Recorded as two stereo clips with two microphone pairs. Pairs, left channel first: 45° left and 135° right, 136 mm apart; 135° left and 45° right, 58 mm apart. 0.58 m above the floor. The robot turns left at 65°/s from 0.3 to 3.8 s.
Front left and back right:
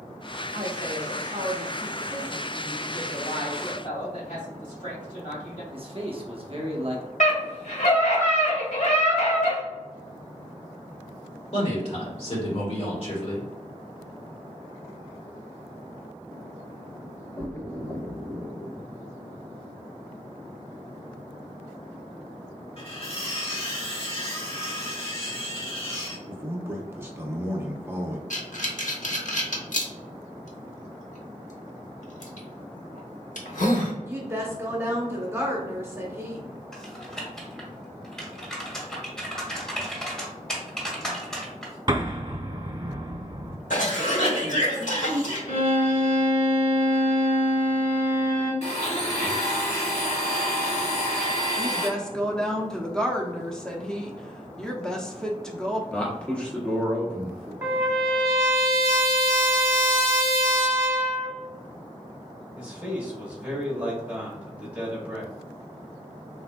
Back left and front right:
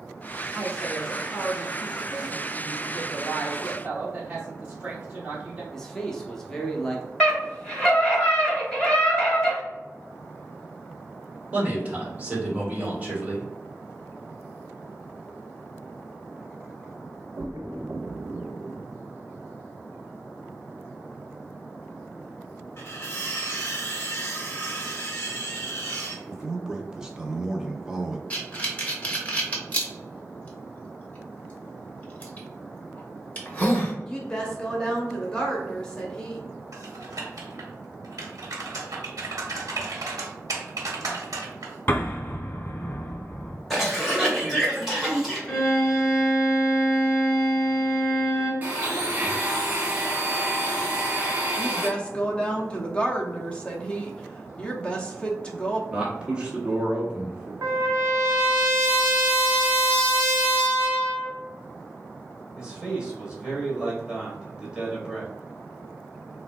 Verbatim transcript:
I would say it's hard to get the lie to a fellow that hasn't the strength to knock you down. His face was very like... Plenty of time, said de Morbihan cheerfully. Before breakfast on the morning following... You'd best go down to the gardener, said he. You'd best go down to the gardener, said he. You're best fit to go. Not push the door open. His face was very like that of the dead of breath.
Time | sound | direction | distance
0.5 | a woman speaking | 115° right | 2.0 m
5.7 | a man speaking | 150° right | 0.8 m
7.2 | a scream | 55° left | 1.8 m
11.5 | a man speaking | 15° left | 1.7 m
17.4 | a splash | 25° right | 0.5 m
22.8 | cutlery clinking | 90° left | 0.9 m
26.3 | a man speaking | 105° right | 0.6 m
28.3 | breathing | 70° left | 0.8 m
34.0 | a woman speaking | 175° right | 0.9 m
36.7 | typing on a keyboard | 40° right | 1.0 m
41.9 | an explosion | 175° left | 0.7 m
43.7 | a cough | 40° left | 2.0 m
45.5 | a violin | 50° left | 1.9 m
48.6 | a blender | 15° left | 1.3 m
51.5 | a woman speaking | 125° left | 0.6 m
55.9 | a man speaking | 15° right | 0.7 m
57.6 | a trumpet | 65° right | 1.1 m
62.6 | a man speaking | 85° right | 1.2 m